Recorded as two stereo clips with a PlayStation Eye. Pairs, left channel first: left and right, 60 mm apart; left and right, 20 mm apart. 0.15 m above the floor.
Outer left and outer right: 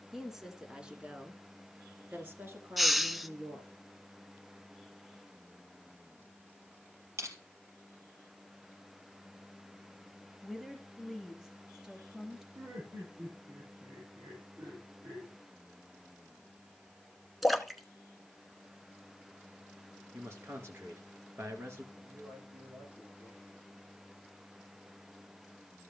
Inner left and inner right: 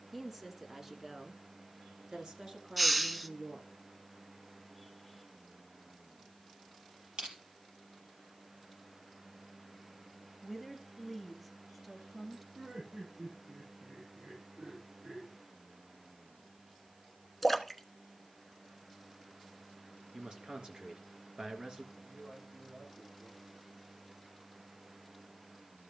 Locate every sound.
0.1 s a woman speaking: 5° right (ahead or behind), 2.0 m; by 3.7 s 45° right (ahead or behind), 3 m
2.8 s a hiss: 5° right (ahead or behind), 0.6 m
7.2 s crushing: 55° right (ahead or behind), 3.5 m
10.4 s a woman speaking: 10° right (ahead or behind), 3 m
12.6 s laughter: 75° right (ahead or behind), 6.5 m
17.4 s a splash: centre (ahead or behind), 0.8 m
20.1 s a man speaking: 45° right (ahead or behind), 2.5 m
21.9 s a man speaking: 75° right (ahead or behind), 7 m